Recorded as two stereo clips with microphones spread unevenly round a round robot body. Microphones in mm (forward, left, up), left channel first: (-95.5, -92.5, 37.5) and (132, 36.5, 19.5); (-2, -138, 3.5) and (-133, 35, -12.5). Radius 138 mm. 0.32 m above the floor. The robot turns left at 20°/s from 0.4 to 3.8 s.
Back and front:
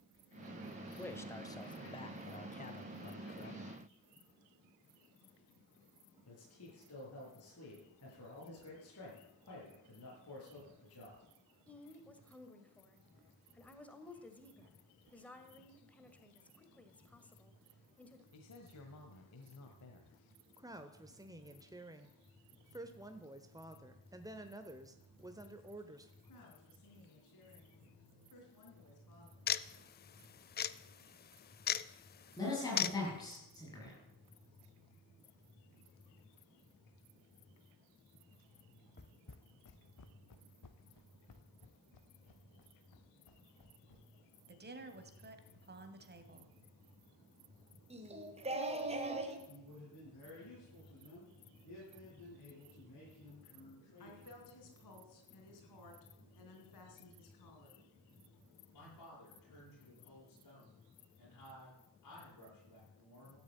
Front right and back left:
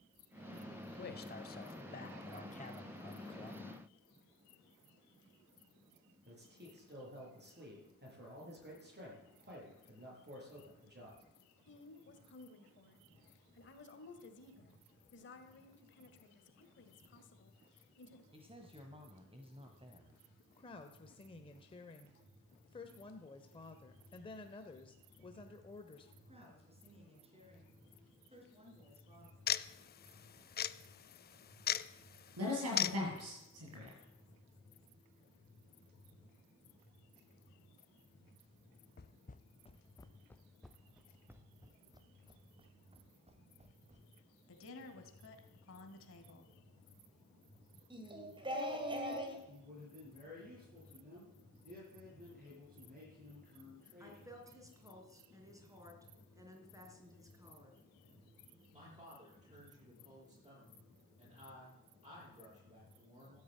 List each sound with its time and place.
1.0 s a man speaking: 65° right, 1.6 m; by 3.7 s 120° right, 1.6 m
6.2 s a man speaking: 170° left, 7.5 m
11.7 s a woman speaking: 65° right, 1.9 m
18.3 s a man speaking: 175° right, 1.6 m
20.6 s a woman speaking: 10° right, 0.9 m
26.2 s a woman speaking: 170° right, 4.5 m
29.5 s ticking: 95° right, 0.7 m
32.4 s a man speaking: 130° left, 8.5 m
39.0 s footsteps: 95° right, 1.1 m; by 44.1 s 170° right, 3 m
44.5 s a woman speaking: 15° right, 2 m
47.9 s singing: 75° left, 1.7 m
49.5 s a man speaking: 175° left, 6.5 m
54.0 s a woman speaking: 160° right, 4 m
58.7 s a man speaking: 175° right, 10 m